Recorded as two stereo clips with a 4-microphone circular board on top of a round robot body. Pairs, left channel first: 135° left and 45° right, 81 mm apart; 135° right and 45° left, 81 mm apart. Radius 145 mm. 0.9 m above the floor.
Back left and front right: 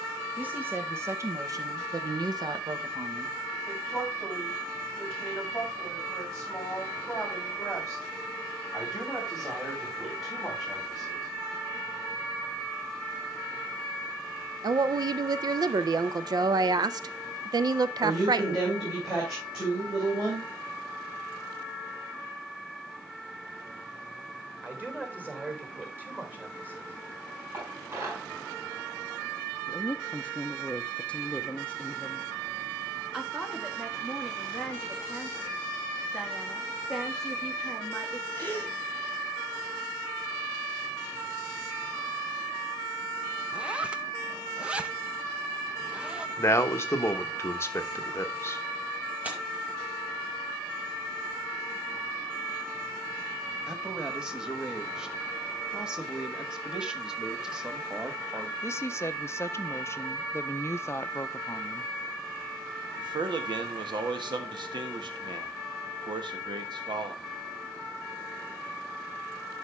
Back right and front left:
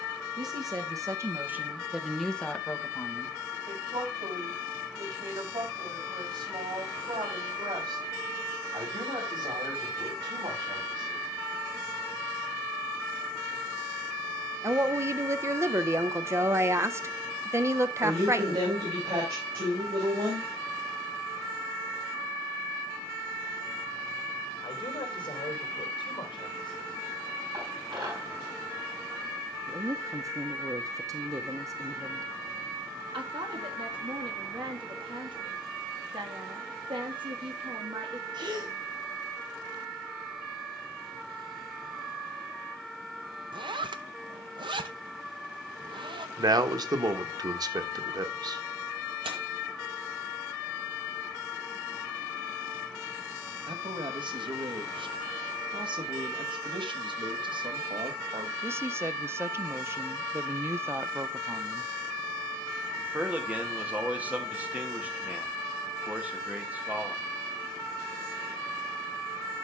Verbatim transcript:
This he said with such emotion that a new thought broke upon him. A pluckily became a buckler or a small throbbing breast. I do not desire to put too much emphasis. And what will you do with your liberty, Uncle Joe? I asked. Then he looked half frightened. Are you condemned to be patched too, little one? I do not desire to put too much emphasis. There no country in the world but to live in is England. I thought of it next morning and ran to the pantry. Diana, fancy if you can my experience. Now is the moment to inspect the lips. Apparatus is arranged. Possibly an expedition is made to some far part. This he said with such emotion that a new thought broke upon him. Ferligan was always some distinguished man, of course a great scholar.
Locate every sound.
0.4 s a woman speaking: 20° left, 1.7 m; by 3.4 s 80° right, 1.8 m
3.7 s a woman speaking: 55° left, 7 m
8.7 s a man speaking: 45° left, 7.5 m
14.6 s a woman speaking: 10° right, 0.6 m
18.0 s a woman speaking: 35° left, 4 m
24.6 s a man speaking: 115° right, 3.5 m
27.5 s dishes clattering: 15° left, 5 m
29.7 s a woman speaking: 65° left, 0.9 m
33.1 s a woman speaking: 40° left, 2 m
38.3 s a gasp: 70° left, 5.5 m
43.5 s a zipper: 30° left, 0.8 m
46.4 s a man speaking: 80° left, 1.2 m
49.2 s tearing paper: 30° left, 1.4 m
53.7 s a man speaking: 35° left, 1.4 m
58.6 s a woman speaking: 90° left, 0.8 m
63.0 s a man speaking: 25° right, 1.7 m